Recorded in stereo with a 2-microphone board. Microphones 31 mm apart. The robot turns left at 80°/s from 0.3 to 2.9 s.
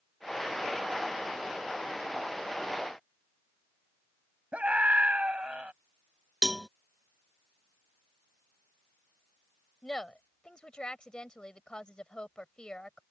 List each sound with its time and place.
4.5 s a scream: 55° right (ahead or behind)
6.4 s a cowbell: 5° right (ahead or behind)
9.8 s a woman speaking: 30° left (ahead or behind)